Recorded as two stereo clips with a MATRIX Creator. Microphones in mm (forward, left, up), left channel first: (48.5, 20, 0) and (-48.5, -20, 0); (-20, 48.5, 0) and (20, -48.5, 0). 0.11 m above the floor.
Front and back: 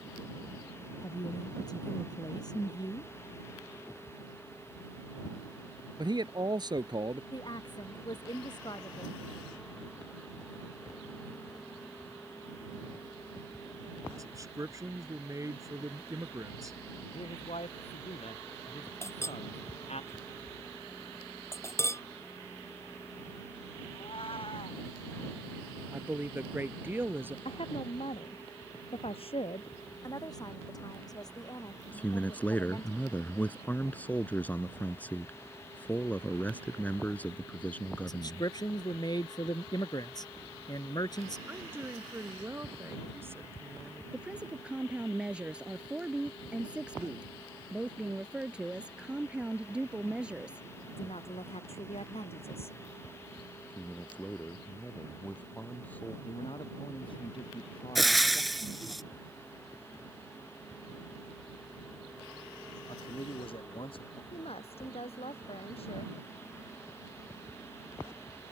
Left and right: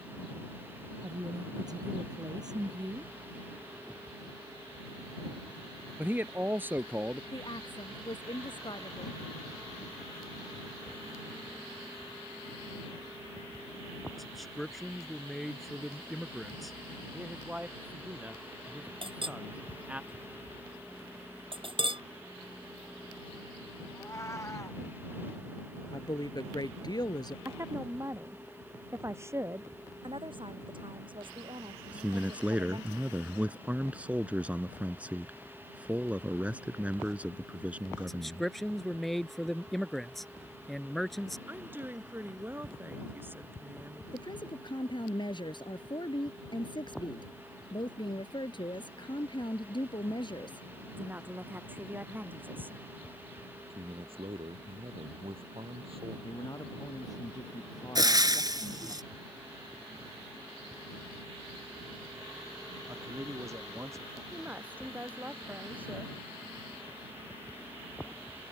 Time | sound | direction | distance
1.0 | a woman speaking | 20° right | ?
6.0 | a man speaking | 135° right | ?
7.3 | a woman speaking | 70° left | ?
14.2 | a man speaking | 160° right | ?
17.1 | a man speaking | 10° left | ?
19.0 | a clink | 40° right | ?
23.9 | a cat meowing | 50° left | ?
25.9 | a woman speaking | 140° left | ?
27.4 | a woman speaking | 5° right | ?
30.0 | a woman speaking | 30° right | ?
31.9 | a man speaking | 15° right | ?
38.1 | a man speaking | 25° left | ?
41.5 | a woman speaking | 115° right | ?
44.1 | a woman speaking | 125° left | ?
51.0 | a woman speaking | 5° left | ?
53.7 | a man speaking | 50° right | ?
56.2 | a man speaking | 60° left | ?
58.0 | frying | 70° right | ?
62.9 | a man speaking | 5° right | ?
64.3 | a woman speaking | 5° left | ?